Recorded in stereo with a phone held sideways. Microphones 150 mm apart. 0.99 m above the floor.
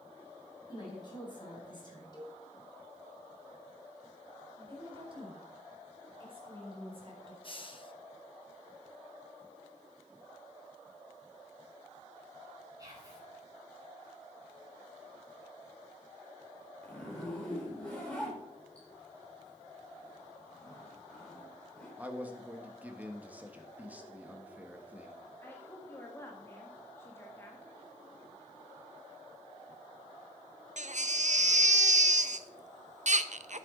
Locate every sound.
0.7 s a woman speaking: 35° left (ahead or behind), 6 m
2.1 s a cowbell: 35° left (ahead or behind), 4 m
4.5 s a woman speaking: 40° right (ahead or behind), 4.5 m
7.4 s a hiss: 40° left (ahead or behind), 0.9 m
12.8 s whispering: 25° right (ahead or behind), 5.5 m
16.8 s a zipper: 5° left (ahead or behind), 4.5 m
22.0 s a man speaking: 10° right (ahead or behind), 1.4 m
25.4 s a woman speaking: 15° left (ahead or behind), 1.7 m
30.8 s a baby crying: 60° right (ahead or behind), 0.6 m